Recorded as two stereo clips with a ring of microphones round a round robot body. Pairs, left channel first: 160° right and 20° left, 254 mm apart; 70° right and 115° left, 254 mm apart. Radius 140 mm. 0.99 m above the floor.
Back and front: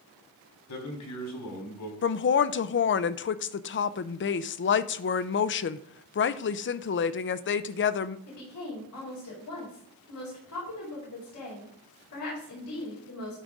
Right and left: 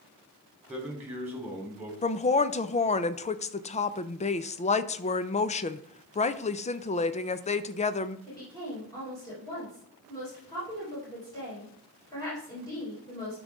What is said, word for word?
Seven piers alone booked. From horn to horn and twixt the top and base, lights were in motion, brightly scintillating as they together... It became, almost at once, the most popular book of its day, perhaps indeed the most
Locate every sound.
0.7 s a man speaking: 165° right, 3.5 m
2.0 s a woman speaking: 125° right, 0.5 m
8.3 s a woman speaking: 145° right, 4 m